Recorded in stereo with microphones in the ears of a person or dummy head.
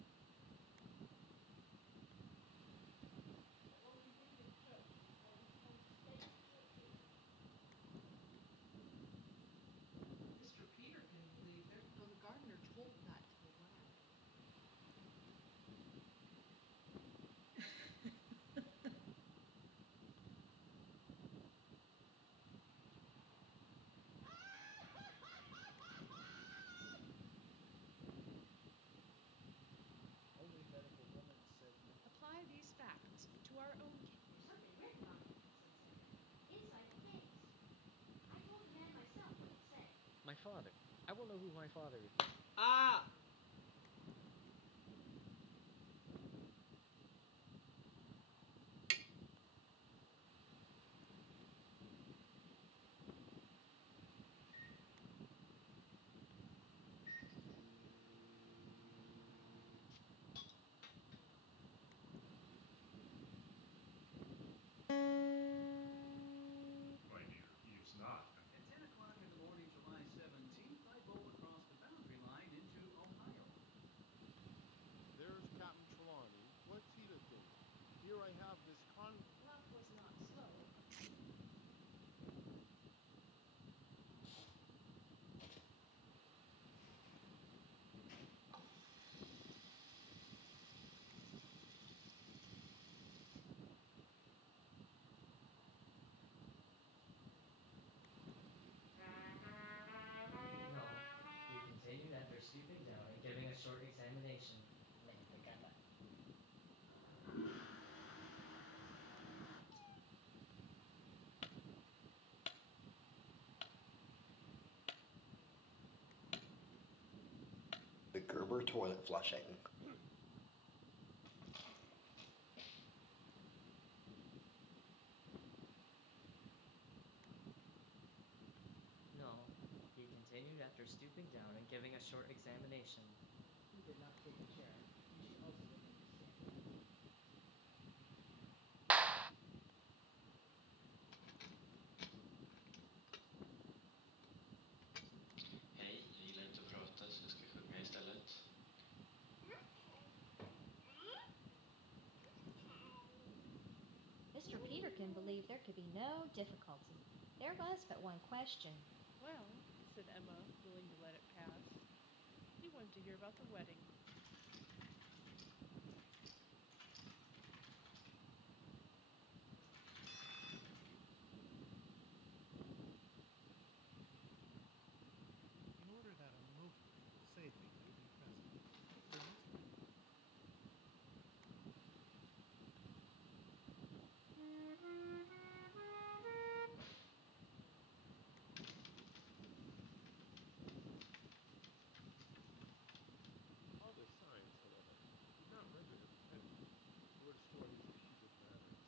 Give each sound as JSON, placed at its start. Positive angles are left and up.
{"t": 3.7, "sound": "a woman speaking", "side_deg": 40, "distance_m": 7.0}
{"t": 6.2, "sound": "a microwave", "side_deg": 20, "distance_m": 3.0}
{"t": 10.4, "sound": "a woman speaking", "side_deg": 85, "distance_m": 9.0}
{"t": 12.0, "sound": "a woman speaking", "side_deg": 5, "distance_m": 5.0}
{"t": 17.6, "sound": "a giggle", "side_deg": -60, "distance_m": 3.0}
{"t": 24.2, "sound": "laughter", "side_deg": -15, "distance_m": 2.5}
{"t": 30.4, "sound": "a man speaking", "side_deg": -25, "distance_m": 1.8}
{"t": 32.0, "sound": "a woman speaking", "side_deg": -45, "distance_m": 1.6}
{"t": 34.3, "sound": "a woman speaking", "side_deg": 85, "distance_m": 6.5}
{"t": 40.2, "sound": "a man speaking", "side_deg": 10, "distance_m": 1.0}
{"t": 42.2, "sound": "a scream", "side_deg": 30, "distance_m": 0.7}
{"t": 48.9, "sound": "tapping", "side_deg": -70, "distance_m": 0.7}
{"t": 54.5, "sound": "a microwave", "side_deg": 40, "distance_m": 8.5}
{"t": 59.9, "sound": "a hiss", "side_deg": 55, "distance_m": 1.4}
{"t": 64.9, "sound": "a guitar", "side_deg": 65, "distance_m": 0.5}
{"t": 67.1, "sound": "a man speaking", "side_deg": 70, "distance_m": 7.5}
{"t": 68.5, "sound": "a man speaking", "side_deg": 70, "distance_m": 5.5}
{"t": 75.2, "sound": "a man speaking", "side_deg": 80, "distance_m": 0.5}
{"t": 79.3, "sound": "a woman speaking", "side_deg": 70, "distance_m": 6.0}
{"t": 80.9, "sound": "tape being pulled", "side_deg": -50, "distance_m": 0.6}
{"t": 84.2, "sound": "footsteps", "side_deg": 40, "distance_m": 3.5}
{"t": 88.5, "sound": "a running tap", "side_deg": -20, "distance_m": 2.5}
{"t": 99.0, "sound": "a trumpet", "side_deg": 50, "distance_m": 6.5}
{"t": 100.7, "sound": "a man speaking", "side_deg": 60, "distance_m": 7.0}
{"t": 105.0, "sound": "a man speaking", "side_deg": 30, "distance_m": 6.5}
{"t": 106.9, "sound": "a toilet flushing", "side_deg": 65, "distance_m": 3.0}
{"t": 109.7, "sound": "a cat meowing", "side_deg": 30, "distance_m": 1.5}
{"t": 111.4, "sound": "a clunk", "side_deg": 35, "distance_m": 0.9}
{"t": 118.1, "sound": "a toilet flushing", "side_deg": 15, "distance_m": 1.3}
{"t": 119.8, "sound": "a cough", "side_deg": -35, "distance_m": 0.8}
{"t": 121.2, "sound": "a rattle", "side_deg": 20, "distance_m": 4.5}
{"t": 122.6, "sound": "a snare drum", "side_deg": 40, "distance_m": 1.5}
{"t": 129.1, "sound": "a man speaking", "side_deg": 55, "distance_m": 1.8}
{"t": 133.7, "sound": "a man speaking", "side_deg": 25, "distance_m": 3.0}
{"t": 138.9, "sound": "a clap", "side_deg": -10, "distance_m": 0.7}
{"t": 141.1, "sound": "keys jangling", "side_deg": 50, "distance_m": 1.0}
{"t": 145.1, "sound": "singing", "side_deg": 70, "distance_m": 6.0}
{"t": 149.4, "sound": "a child speaking", "side_deg": 10, "distance_m": 5.0}
{"t": 154.3, "sound": "a woman speaking", "side_deg": -30, "distance_m": 1.7}
{"t": 159.2, "sound": "a woman speaking", "side_deg": 10, "distance_m": 1.4}
{"t": 164.0, "sound": "typing on a keyboard", "side_deg": 25, "distance_m": 5.0}
{"t": 169.9, "sound": "cutlery clinking", "side_deg": 75, "distance_m": 2.5}
{"t": 175.8, "sound": "a man speaking", "side_deg": -45, "distance_m": 1.0}
{"t": 178.6, "sound": "a crack", "side_deg": 25, "distance_m": 4.5}
{"t": 184.4, "sound": "a flute", "side_deg": -55, "distance_m": 1.4}
{"t": 186.8, "sound": "a snare drum", "side_deg": 15, "distance_m": 3.5}
{"t": 188.6, "sound": "a crack", "side_deg": 75, "distance_m": 1.2}
{"t": 193.8, "sound": "a woman speaking", "side_deg": 65, "distance_m": 1.0}